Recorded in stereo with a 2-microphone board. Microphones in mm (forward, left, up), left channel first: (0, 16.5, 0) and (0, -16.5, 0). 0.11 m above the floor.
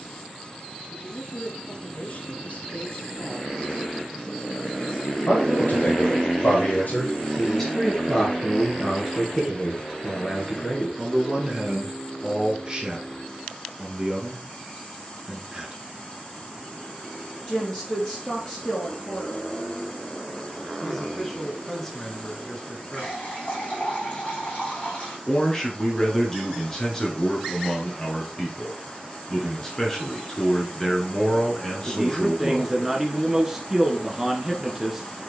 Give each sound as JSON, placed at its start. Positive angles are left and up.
{"t": 0.9, "sound": "a man speaking", "side_deg": 55, "distance_m": 2.0}
{"t": 5.3, "sound": "a man speaking", "side_deg": 60, "distance_m": 3.0}
{"t": 7.4, "sound": "a man speaking", "side_deg": 15, "distance_m": 2.5}
{"t": 11.0, "sound": "a man speaking", "side_deg": -25, "distance_m": 1.6}
{"t": 17.5, "sound": "a woman speaking", "side_deg": 20, "distance_m": 4.5}
{"t": 20.8, "sound": "a man speaking", "side_deg": 10, "distance_m": 1.3}
{"t": 22.9, "sound": "a running tap", "side_deg": 35, "distance_m": 5.0}
{"t": 25.3, "sound": "a man speaking", "side_deg": 20, "distance_m": 1.8}
{"t": 31.9, "sound": "a man speaking", "side_deg": -5, "distance_m": 1.1}